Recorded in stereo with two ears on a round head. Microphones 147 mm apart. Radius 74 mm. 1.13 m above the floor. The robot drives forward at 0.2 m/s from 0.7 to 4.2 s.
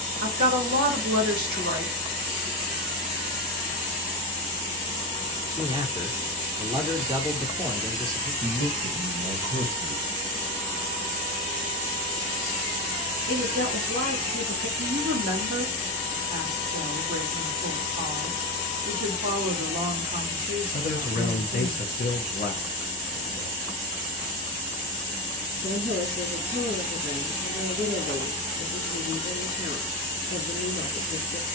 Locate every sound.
0.2 s a woman speaking: 70° right (ahead or behind), 2 m; by 1.9 s 75° right (ahead or behind), 2 m
5.5 s a man speaking: 25° right (ahead or behind), 1.8 m
8.4 s a man speaking: 60° right (ahead or behind), 1.3 m
13.3 s a woman speaking: 80° right, 4.5 m
14.8 s a woman speaking: 55° right (ahead or behind), 2 m
20.7 s a man speaking: 55° left (ahead or behind), 0.9 m
25.6 s a woman speaking: 75° right (ahead or behind), 2.5 m